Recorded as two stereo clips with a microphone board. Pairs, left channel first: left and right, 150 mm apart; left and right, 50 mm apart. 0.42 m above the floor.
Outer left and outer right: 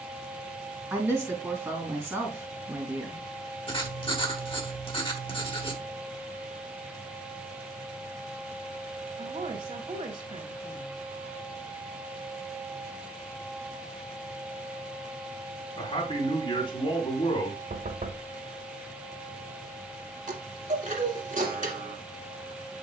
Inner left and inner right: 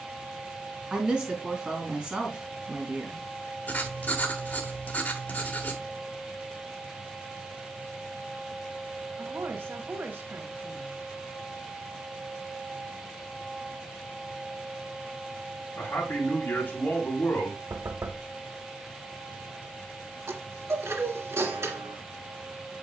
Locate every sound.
0.9 s a woman speaking: 20° right (ahead or behind), 3 m
3.7 s writing: 35° left (ahead or behind), 1.1 m
9.2 s a woman speaking: 45° right (ahead or behind), 1.6 m
15.8 s a man speaking: 35° left (ahead or behind), 3 m
17.7 s knocking: 65° right (ahead or behind), 1.3 m
20.3 s a chime: 60° right (ahead or behind), 1.7 m